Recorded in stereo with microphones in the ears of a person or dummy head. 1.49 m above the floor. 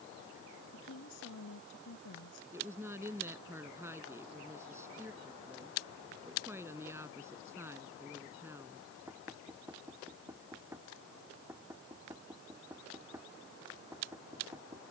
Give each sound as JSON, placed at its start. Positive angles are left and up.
{"t": 0.7, "sound": "a woman speaking", "side_deg": 70}
{"t": 2.5, "sound": "a woman speaking", "side_deg": -20}
{"t": 9.1, "sound": "knocking", "side_deg": -10}